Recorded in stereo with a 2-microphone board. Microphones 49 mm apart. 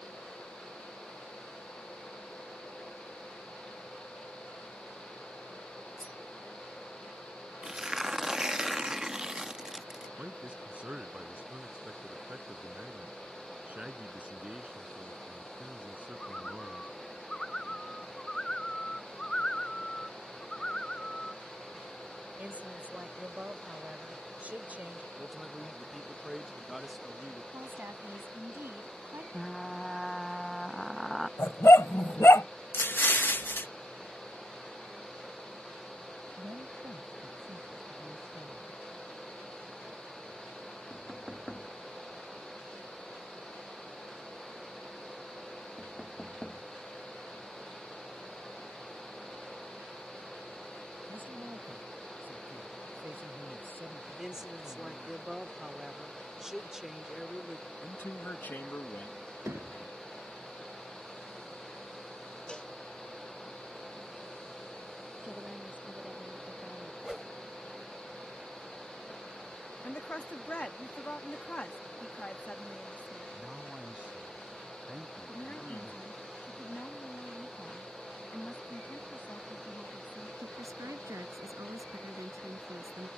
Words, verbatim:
Quite disconcerted by this unexpected effect of the magnet, Shaggy disengaged himself from the pins encircling the worm. Incidents like the above, however, should change. Ultimately, the people prayed to the goddess Alulu. Falstaff is indeed quite... Incidents like the above, however, should change every week. Into her chamber went. And the crust of bread, we've forgotten the crust, he cried suddenly in despair. Now I see. Thank you. Mary answered, she could no longer reply, and must content herself with the hope of some. To prescribe drugs is always better than to influence them.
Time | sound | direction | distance
6.0 | cutlery clinking | 55° left (ahead or behind) | ?
7.6 | tearing paper | 15° right (ahead or behind) | ?
10.2 | a man speaking | 25° right (ahead or behind) | ?
16.1 | a bird | 15° left (ahead or behind) | ?
22.4 | a woman speaking | 30° right (ahead or behind) | ?
25.2 | a man speaking | 5° left (ahead or behind) | ?
27.5 | a woman speaking | 50° right (ahead or behind) | ?
29.3 | frying | centre (ahead or behind) | ?
31.4 | a dog barking | 60° left (ahead or behind) | ?
32.7 | an explosion | 45° left (ahead or behind) | ?
36.4 | a woman speaking | 80° right | ?
40.9 | knocking | 15° right (ahead or behind) | ?
45.8 | knocking | 10° left (ahead or behind) | ?
51.1 | a man speaking | 45° right (ahead or behind) | ?
54.2 | a woman speaking | 10° right (ahead or behind) | ?
57.8 | a man speaking | 40° left (ahead or behind) | ?
59.5 | hammering | 65° right (ahead or behind) | ?
62.5 | a cowbell | 20° left (ahead or behind) | ?
65.2 | a woman speaking | 25° right (ahead or behind) | ?
67.0 | a whoosh | 15° right (ahead or behind) | ?
69.8 | a woman speaking | 30° left (ahead or behind) | ?
73.3 | a man speaking | 20° right (ahead or behind) | ?
75.3 | a woman speaking | 35° left (ahead or behind) | ?
80.4 | a woman speaking | 85° right | ?